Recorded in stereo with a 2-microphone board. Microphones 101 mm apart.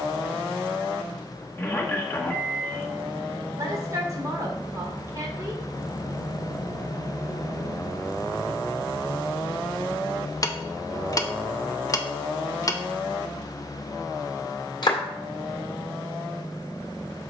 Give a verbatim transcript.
Let us start tomorrow, Paul, can't we?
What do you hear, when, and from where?
1.6 s a man speaking: 25° left (ahead or behind), 1.0 m
3.6 s a woman speaking: 35° right (ahead or behind), 2 m
10.4 s ticking: 35° left (ahead or behind), 0.6 m
14.8 s a clap: 45° left (ahead or behind), 1.8 m